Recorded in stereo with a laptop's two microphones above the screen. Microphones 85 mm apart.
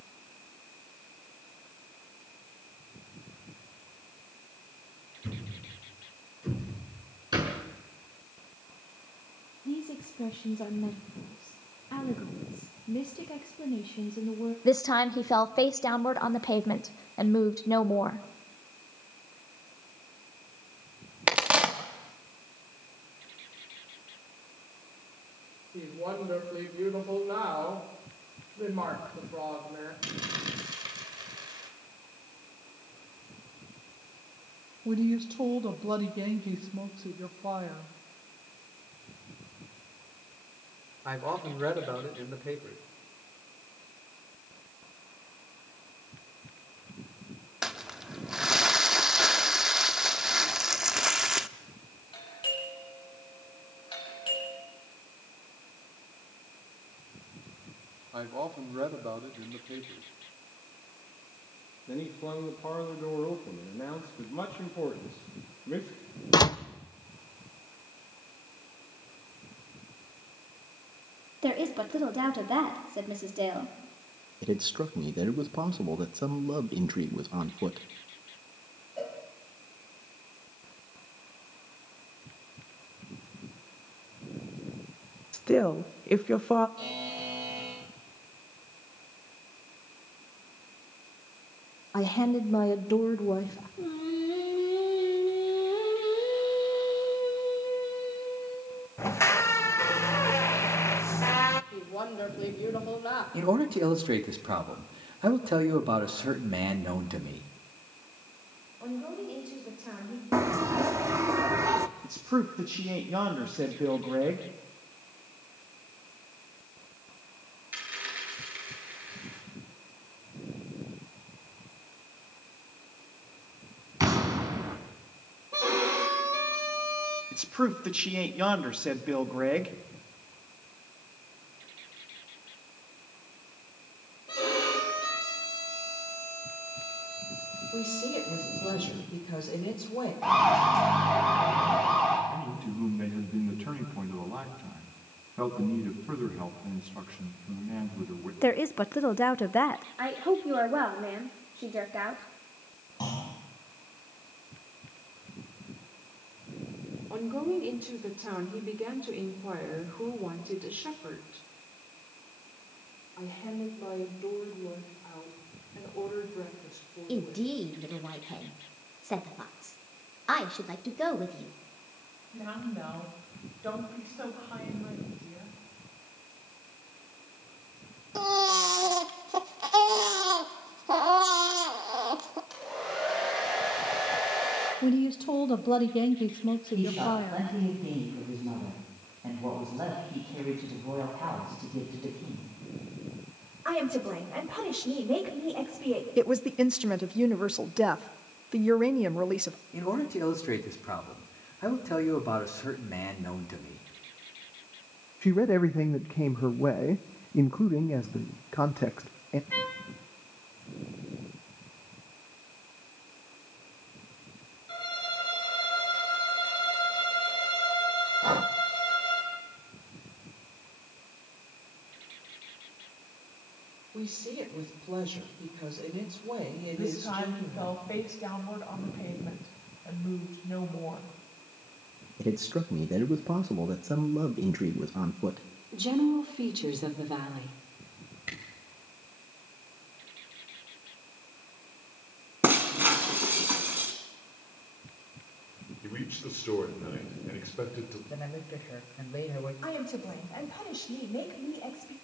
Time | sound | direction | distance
5.2 | a thud | 10° right (ahead or behind) | 5.5 m
7.3 | a thud | 60° right (ahead or behind) | 6.5 m
9.7 | a woman speaking | 60° left (ahead or behind) | 1.4 m
14.7 | a woman speaking | 45° left (ahead or behind) | 0.6 m
21.3 | a crack | 15° right (ahead or behind) | 1.2 m
25.7 | a woman speaking | 55° right (ahead or behind) | 3 m
30.0 | a dropped coin | 60° right (ahead or behind) | 2.5 m
34.9 | a woman speaking | 60° right (ahead or behind) | 1.8 m
41.0 | a man speaking | 25° right (ahead or behind) | 3.5 m
47.6 | crumpling | 5° right (ahead or behind) | 0.8 m
52.1 | a doorbell | 80° left | 7 m
58.1 | a man speaking | 75° right (ahead or behind) | 1.8 m
61.9 | a man speaking | 35° left (ahead or behind) | 1.7 m
66.3 | a door slam | 55° left (ahead or behind) | 0.6 m
71.4 | a woman speaking | 80° right | 2.5 m
74.4 | a man speaking | 65° right (ahead or behind) | 0.6 m
79.0 | a cowbell | centre (ahead or behind) | 4.5 m
85.3 | a woman speaking | 10° left (ahead or behind) | 0.5 m
86.8 | a buzzer | 60° right (ahead or behind) | 4.5 m
91.9 | a woman speaking | 45° left (ahead or behind) | 1.2 m
93.8 | singing | 70° left (ahead or behind) | 3 m
99.0 | a squeak | 35° left (ahead or behind) | 0.6 m
101.7 | a woman speaking | 75° left (ahead or behind) | 3.5 m
103.3 | a man speaking | 85° right | 1.6 m
108.8 | a woman speaking | 15° right (ahead or behind) | 5.5 m
110.3 | a bell | 35° right (ahead or behind) | 0.9 m
112.0 | a man speaking | 50° right (ahead or behind) | 1.7 m
117.7 | a dropped coin | 20° right (ahead or behind) | 6 m
124.0 | an explosion | 45° right (ahead or behind) | 4 m
125.5 | a violin | 40° right (ahead or behind) | 9 m
127.3 | a man speaking | 10° right (ahead or behind) | 2.5 m
134.3 | a violin | 60° left (ahead or behind) | 9.5 m
137.7 | a woman speaking | 85° left | 5.5 m
140.2 | a siren | 5° right (ahead or behind) | 8.5 m
142.3 | a man speaking | 15° right (ahead or behind) | 6.5 m
148.4 | a woman speaking | 25° left (ahead or behind) | 0.6 m
150.0 | a woman speaking | 35° right (ahead or behind) | 1.8 m
153.0 | a clunk | 60° left (ahead or behind) | 7.5 m
157.1 | a woman speaking | 20° right (ahead or behind) | 2.5 m
163.2 | a woman speaking | 45° left (ahead or behind) | 4 m
167.1 | a woman speaking | 5° left (ahead or behind) | 1.3 m
172.3 | a woman speaking | 25° right (ahead or behind) | 6 m
178.2 | a baby crying | 55° right (ahead or behind) | 1.0 m
182.5 | a hair dryer | 5° right (ahead or behind) | 8.5 m
184.8 | a woman speaking | 70° left (ahead or behind) | 1.4 m
186.7 | a man speaking | 40° right (ahead or behind) | 7.5 m
193.7 | a woman speaking | 25° right (ahead or behind) | 4.5 m
196.2 | a woman speaking | 10° right (ahead or behind) | 0.8 m
199.7 | a man speaking | 40° left (ahead or behind) | 2 m
205.2 | a man speaking | 30° left (ahead or behind) | 0.6 m
209.5 | a trumpet | 25° left (ahead or behind) | 4 m
214.7 | a violin | 60° left (ahead or behind) | 3.5 m
218.2 | breathing | 70° right (ahead or behind) | 0.6 m
223.9 | a woman speaking | 80° right | 3.5 m
226.8 | a woman speaking | 40° left (ahead or behind) | 6.5 m
232.2 | a man speaking | 40° right (ahead or behind) | 0.9 m
235.7 | a woman speaking | 75° right (ahead or behind) | 2.5 m
238.3 | a camera shutter | 25° right (ahead or behind) | 3.5 m
242.4 | breaking glass | 25° right (ahead or behind) | 1.9 m
245.8 | a man speaking | 25° left (ahead or behind) | 3.5 m
248.1 | a man speaking | 40° left (ahead or behind) | 4.5 m
249.6 | a woman speaking | 60° left (ahead or behind) | 6.5 m